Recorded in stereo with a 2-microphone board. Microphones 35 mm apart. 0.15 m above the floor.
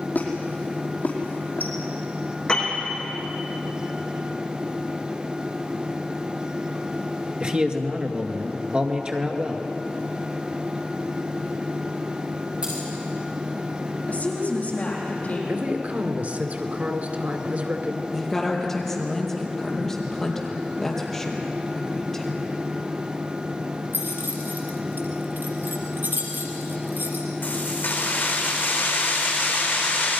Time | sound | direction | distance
0.1 | a squeak | 55° left (ahead or behind) | 5 m
2.5 | a piano | 25° left (ahead or behind) | 6 m
7.4 | a man speaking | 30° right (ahead or behind) | 2 m
12.6 | cutlery clinking | 30° right (ahead or behind) | 8.5 m
14.1 | a woman speaking | 45° left (ahead or behind) | 5.5 m
15.5 | a woman speaking | 45° right (ahead or behind) | 2 m
18.1 | a woman speaking | 10° left (ahead or behind) | 4 m
23.9 | keys jangling | 70° right (ahead or behind) | 4 m
27.4 | keys jangling | 70° left (ahead or behind) | 5 m